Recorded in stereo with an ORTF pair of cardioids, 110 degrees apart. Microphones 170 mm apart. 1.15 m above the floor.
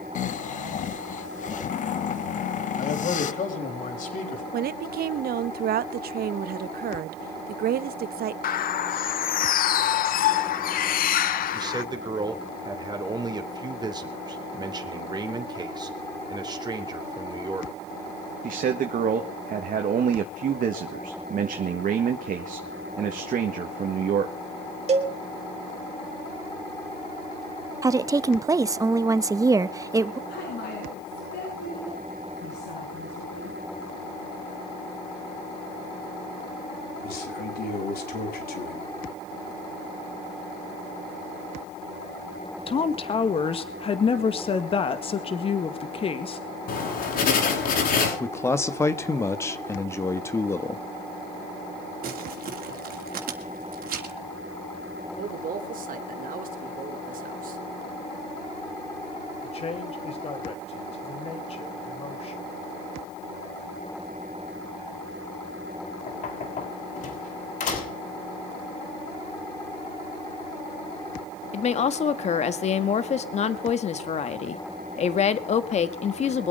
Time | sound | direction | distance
0.1 | snoring | 45° left | 0.9 m
2.8 | a man speaking | 45° left | 6.5 m
4.5 | a woman speaking | 60° right | 1.0 m
8.4 | a bird | 55° left | 0.8 m
11.5 | a man speaking | 25° right | 3.5 m
18.4 | a man speaking | 50° right | 1.7 m
24.9 | a cowbell | 35° right | 3 m
27.8 | a woman speaking | 20° right | 0.9 m
30.3 | a woman speaking | 65° left | 9 m
37.0 | a man speaking | 60° left | 8.5 m
42.7 | a woman speaking | 35° left | 2 m
46.7 | writing | 60° left | 8 m
48.2 | a man speaking | 15° left | 1.4 m
52.0 | crumpling | 55° right | 3 m
55.2 | a man speaking | 50° right | 3 m
59.4 | a man speaking | 35° left | 4.5 m
66.1 | knocking | 50° left | 6.5 m
71.5 | a woman speaking | 40° left | 1.7 m